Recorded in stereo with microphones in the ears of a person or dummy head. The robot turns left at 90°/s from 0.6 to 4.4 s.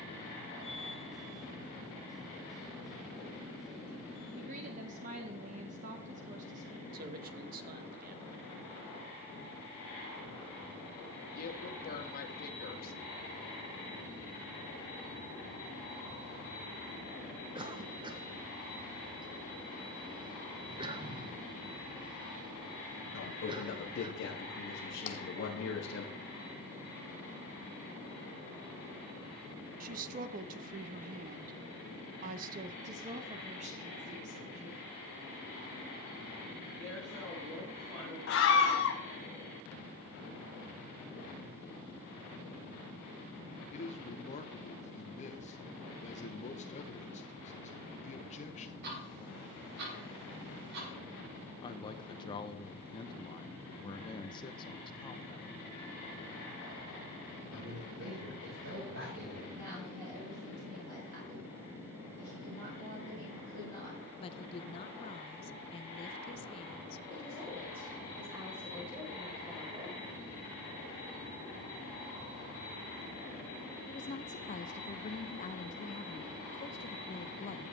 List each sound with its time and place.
4.3 s a woman speaking: 35° right (ahead or behind), 0.8 m; by 6.8 s 40° right (ahead or behind), 0.8 m
6.9 s a man speaking: 45° right (ahead or behind), 1.3 m
11.3 s a woman speaking: 55° left (ahead or behind), 1.4 m
17.6 s a cough: 20° right (ahead or behind), 1.3 m
23.1 s a man speaking: 55° left (ahead or behind), 1.5 m
25.1 s tapping: 40° left (ahead or behind), 1.7 m
29.8 s a woman speaking: 45° right (ahead or behind), 0.8 m
32.8 s a woman speaking: 35° right (ahead or behind), 1.6 m
36.8 s a woman speaking: 45° right (ahead or behind), 7 m
38.3 s a scream: 60° left (ahead or behind), 0.8 m
43.7 s a man speaking: 30° left (ahead or behind), 1.1 m
48.8 s ticking: 55° right (ahead or behind), 2.5 m
51.6 s a man speaking: 30° left (ahead or behind), 0.9 m
57.5 s a man speaking: 80° right, 6.5 m
59.5 s a woman speaking: 65° right (ahead or behind), 4.5 m
64.2 s a woman speaking: 35° left (ahead or behind), 0.6 m
67.1 s a woman speaking: 10° right (ahead or behind), 5 m
73.9 s a woman speaking: 35° left (ahead or behind), 0.9 m